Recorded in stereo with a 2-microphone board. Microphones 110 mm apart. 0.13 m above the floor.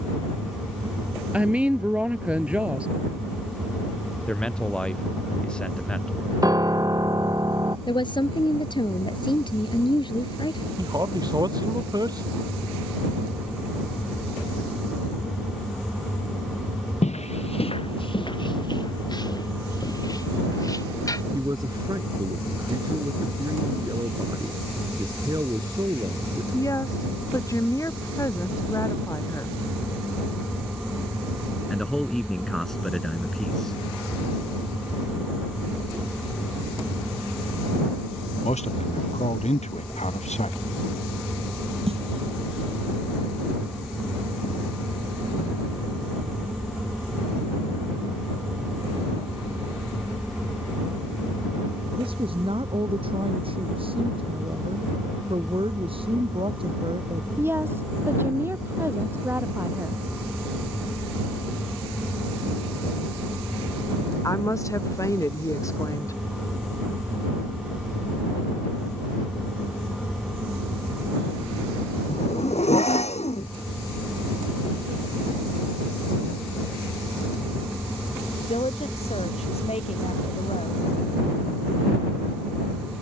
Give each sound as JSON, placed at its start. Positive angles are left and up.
{"t": 1.3, "sound": "a woman speaking", "side_deg": -10}
{"t": 4.3, "sound": "a man speaking", "side_deg": 5}
{"t": 6.4, "sound": "a piano", "side_deg": -35}
{"t": 7.9, "sound": "a woman speaking", "side_deg": 45}
{"t": 10.8, "sound": "a man speaking", "side_deg": -40}
{"t": 17.0, "sound": "footsteps", "side_deg": 85}
{"t": 21.3, "sound": "a man speaking", "side_deg": -35}
{"t": 26.5, "sound": "a woman speaking", "side_deg": 30}
{"t": 31.7, "sound": "a man speaking", "side_deg": 5}
{"t": 38.4, "sound": "a man speaking", "side_deg": 85}
{"t": 41.9, "sound": "a snare drum", "side_deg": -65}
{"t": 52.0, "sound": "a woman speaking", "side_deg": -55}
{"t": 57.4, "sound": "a woman speaking", "side_deg": -20}
{"t": 64.2, "sound": "a woman speaking", "side_deg": 25}
{"t": 72.1, "sound": "a zipper", "side_deg": 80}
{"t": 78.5, "sound": "a woman speaking", "side_deg": 70}